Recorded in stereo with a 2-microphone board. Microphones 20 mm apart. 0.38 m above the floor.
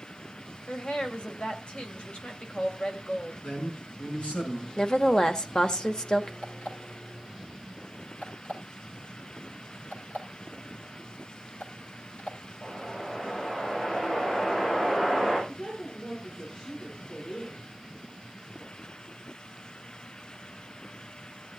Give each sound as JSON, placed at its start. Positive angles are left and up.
{"t": 0.7, "sound": "a woman speaking", "side_deg": 55, "distance_m": 2.0}
{"t": 3.4, "sound": "a man speaking", "side_deg": 75, "distance_m": 5.5}
{"t": 4.8, "sound": "a woman speaking", "side_deg": 35, "distance_m": 1.0}
{"t": 6.4, "sound": "an alarm clock", "side_deg": 70, "distance_m": 7.0}
{"t": 12.6, "sound": "a whoosh", "side_deg": 20, "distance_m": 9.5}
{"t": 15.5, "sound": "a woman speaking", "side_deg": 55, "distance_m": 9.0}